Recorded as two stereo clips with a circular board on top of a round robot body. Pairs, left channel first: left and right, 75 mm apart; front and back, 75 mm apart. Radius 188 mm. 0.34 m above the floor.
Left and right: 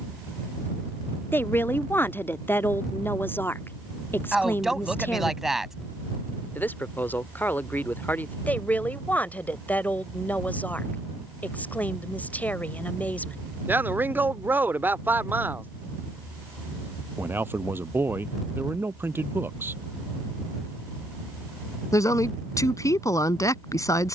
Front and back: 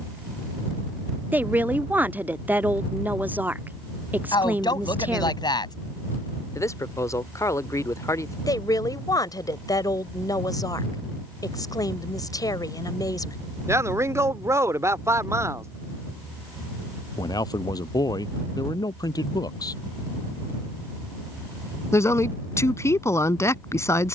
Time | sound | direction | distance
1.3 | a woman speaking | 130° left | ?
4.3 | a man speaking | 5° right | ?
6.5 | a man speaking | 30° left | ?
8.5 | a woman speaking | 25° left | ?
13.7 | a man speaking | 145° right | ?
17.2 | a man speaking | 30° right | ?
21.9 | a woman speaking | 50° left | ?